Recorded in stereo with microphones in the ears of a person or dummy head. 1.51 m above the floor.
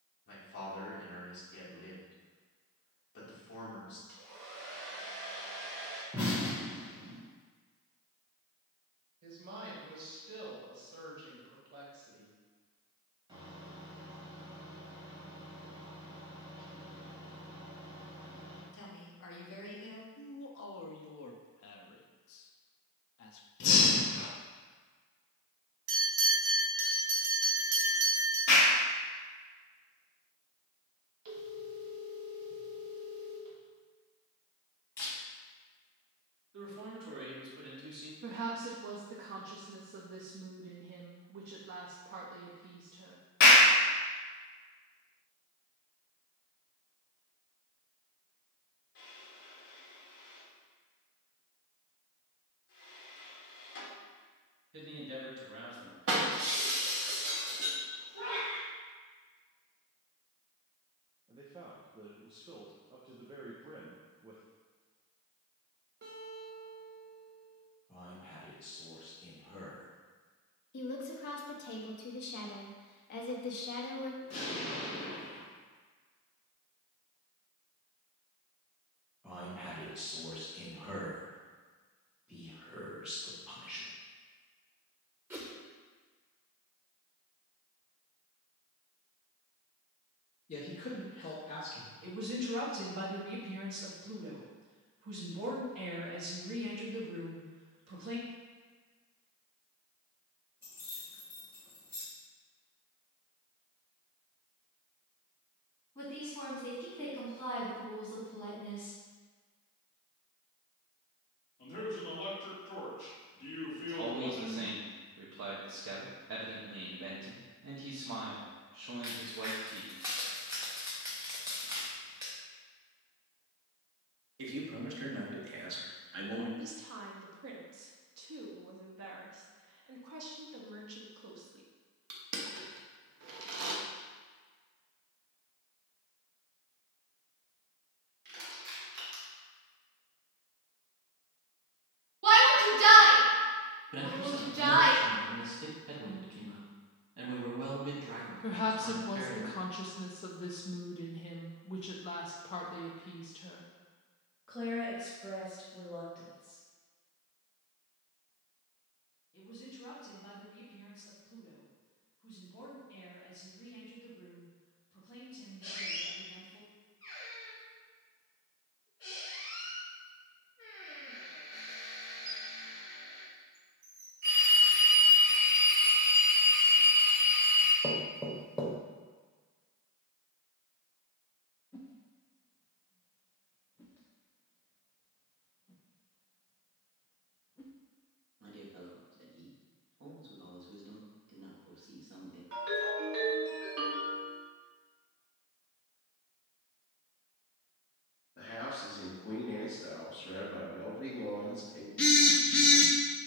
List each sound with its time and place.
0.3 s a man speaking: 60° left (ahead or behind), 1.7 m
4.1 s a hair dryer: 65° right (ahead or behind), 1.3 m
6.1 s an explosion: 10° right (ahead or behind), 1.2 m
9.2 s a woman speaking: 55° right (ahead or behind), 1.7 m
13.3 s a microwave: 25° right (ahead or behind), 1.4 m
18.7 s a woman speaking: 75° left (ahead or behind), 1.0 m
20.2 s a man speaking: 75° left (ahead or behind), 0.6 m
23.6 s breathing: 80° left, 0.9 m
25.9 s a bell: 75° right (ahead or behind), 1.0 m
28.5 s a clap: 60° left (ahead or behind), 1.8 m
31.2 s a phone ringing: 50° right (ahead or behind), 1.7 m
35.0 s a camera shutter: 20° left (ahead or behind), 1.7 m
36.5 s a man speaking: 70° right (ahead or behind), 1.4 m
38.2 s a woman speaking: 60° right (ahead or behind), 0.6 m
43.4 s a clap: 60° left (ahead or behind), 1.3 m
49.0 s a drawer: 60° left (ahead or behind), 1.3 m
54.7 s a man speaking: 55° right (ahead or behind), 2.0 m
56.1 s breaking glass: 65° right (ahead or behind), 1.3 m
58.2 s a cat meowing: 10° left (ahead or behind), 1.2 m
61.3 s a man speaking: 25° right (ahead or behind), 0.5 m
66.0 s a guitar: 50° right (ahead or behind), 0.9 m
67.9 s a man speaking: 10° left (ahead or behind), 1.2 m
70.7 s a woman speaking: 55° left (ahead or behind), 0.7 m
74.2 s an explosion: 35° left (ahead or behind), 1.5 m
79.2 s a man speaking: centre (ahead or behind), 1.0 m
85.3 s a whoosh: 15° right (ahead or behind), 0.7 m
90.5 s a man speaking: 40° left (ahead or behind), 0.8 m
92.0 s a woman speaking: 70° right (ahead or behind), 1.8 m
100.6 s keys jangling: 10° right (ahead or behind), 1.0 m
106.0 s a woman speaking: 25° left (ahead or behind), 1.9 m
111.6 s a man speaking: 45° left (ahead or behind), 2.0 m
113.8 s a man speaking: 75° right (ahead or behind), 0.7 m
119.0 s a crack: 15° right (ahead or behind), 0.8 m
124.4 s a man speaking: 70° right (ahead or behind), 1.0 m
126.6 s a woman speaking: 80° right, 0.9 m
132.1 s crushing: 85° right, 0.7 m
138.2 s crushing: 65° right (ahead or behind), 1.4 m
142.2 s a shout: 65° right (ahead or behind), 1.1 m
143.9 s a man speaking: 50° right (ahead or behind), 1.7 m
148.4 s a woman speaking: 35° left (ahead or behind), 0.6 m
154.5 s a woman speaking: 5° left (ahead or behind), 0.8 m
159.3 s a woman speaking: 25° left (ahead or behind), 1.8 m
165.6 s a squeak: 25° left (ahead or behind), 1.2 m
172.2 s a squeak: 50° right (ahead or behind), 1.0 m
174.2 s a phone ringing: 45° right (ahead or behind), 0.8 m
177.8 s knocking: centre (ahead or behind), 0.7 m
181.7 s a whoosh: 15° left (ahead or behind), 0.6 m
188.4 s a man speaking: 85° right, 1.3 m
192.5 s a ringtone: 70° right (ahead or behind), 1.6 m
198.4 s a man speaking: 55° left (ahead or behind), 1.7 m
202.0 s a phone buzzing: 10° left (ahead or behind), 0.5 m